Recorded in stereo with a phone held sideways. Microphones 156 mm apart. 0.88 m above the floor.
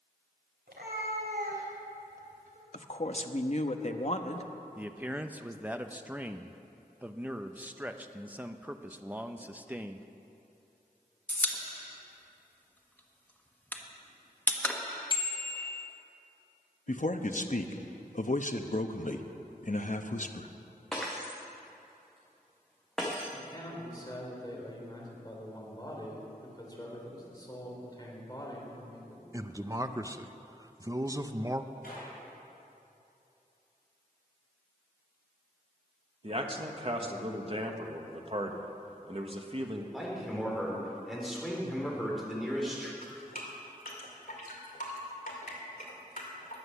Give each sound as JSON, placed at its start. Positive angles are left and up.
{"t": 0.7, "sound": "a cat meowing", "side_deg": -85, "distance_m": 2.5}
{"t": 2.7, "sound": "a woman speaking", "side_deg": 45, "distance_m": 0.8}
{"t": 4.8, "sound": "a man speaking", "side_deg": -10, "distance_m": 0.6}
{"t": 11.3, "sound": "a pop", "side_deg": 10, "distance_m": 1.2}
{"t": 15.1, "sound": "a bicycle bell", "side_deg": 35, "distance_m": 3.5}
{"t": 16.9, "sound": "a man speaking", "side_deg": 55, "distance_m": 0.8}
{"t": 20.9, "sound": "breaking glass", "side_deg": 5, "distance_m": 3.5}
{"t": 23.3, "sound": "a man speaking", "side_deg": 25, "distance_m": 3.5}
{"t": 29.3, "sound": "a man speaking", "side_deg": -20, "distance_m": 0.5}
{"t": 31.8, "sound": "a gunshot", "side_deg": 70, "distance_m": 5.5}
{"t": 36.2, "sound": "a man speaking", "side_deg": -40, "distance_m": 1.2}
{"t": 39.9, "sound": "a man speaking", "side_deg": 0, "distance_m": 3.5}
{"t": 43.0, "sound": "dripping", "side_deg": 65, "distance_m": 3.0}